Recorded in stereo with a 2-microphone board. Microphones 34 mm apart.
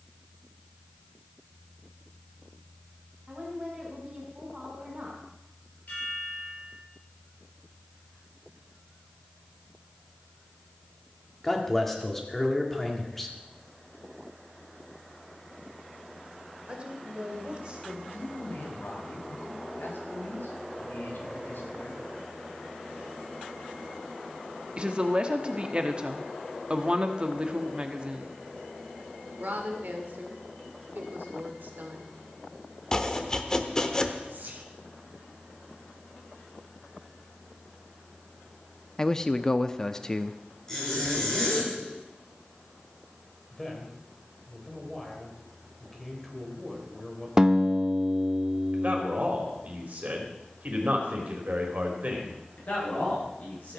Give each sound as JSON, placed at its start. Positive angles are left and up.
{"t": 3.3, "sound": "a woman speaking", "side_deg": -25, "distance_m": 4.5}
{"t": 5.9, "sound": "a chime", "side_deg": 55, "distance_m": 8.0}
{"t": 11.4, "sound": "a man speaking", "side_deg": 10, "distance_m": 1.7}
{"t": 16.7, "sound": "a woman speaking", "side_deg": -30, "distance_m": 2.5}
{"t": 18.1, "sound": "a man speaking", "side_deg": 80, "distance_m": 4.0}
{"t": 24.8, "sound": "a woman speaking", "side_deg": -30, "distance_m": 1.0}
{"t": 29.4, "sound": "a woman speaking", "side_deg": -65, "distance_m": 2.0}
{"t": 32.9, "sound": "chopping", "side_deg": 20, "distance_m": 1.0}
{"t": 34.3, "sound": "whispering", "side_deg": -60, "distance_m": 3.5}
{"t": 39.0, "sound": "a man speaking", "side_deg": 20, "distance_m": 0.5}
{"t": 40.7, "sound": "a zipper", "side_deg": 15, "distance_m": 7.5}
{"t": 43.5, "sound": "a man speaking", "side_deg": 10, "distance_m": 3.0}
{"t": 47.4, "sound": "a guitar", "side_deg": -20, "distance_m": 0.7}
{"t": 48.7, "sound": "a man speaking", "side_deg": -50, "distance_m": 3.0}
{"t": 52.6, "sound": "a man speaking", "side_deg": 50, "distance_m": 8.5}